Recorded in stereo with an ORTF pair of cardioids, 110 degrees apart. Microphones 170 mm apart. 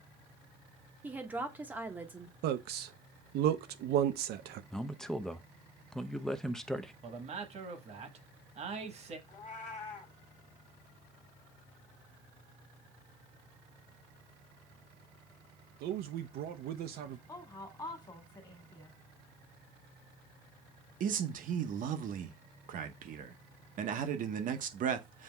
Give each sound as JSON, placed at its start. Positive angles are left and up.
{"t": 1.0, "sound": "a woman speaking", "azimuth_deg": -10, "distance_m": 0.8}
{"t": 2.4, "sound": "a man speaking", "azimuth_deg": -70, "distance_m": 0.6}
{"t": 4.7, "sound": "a man speaking", "azimuth_deg": 5, "distance_m": 0.5}
{"t": 7.0, "sound": "a man speaking", "azimuth_deg": -40, "distance_m": 1.1}
{"t": 9.3, "sound": "a cat meowing", "azimuth_deg": 45, "distance_m": 1.4}
{"t": 15.8, "sound": "a man speaking", "azimuth_deg": -65, "distance_m": 0.6}
{"t": 17.3, "sound": "a woman speaking", "azimuth_deg": 25, "distance_m": 1.6}
{"t": 21.0, "sound": "a man speaking", "azimuth_deg": -55, "distance_m": 0.8}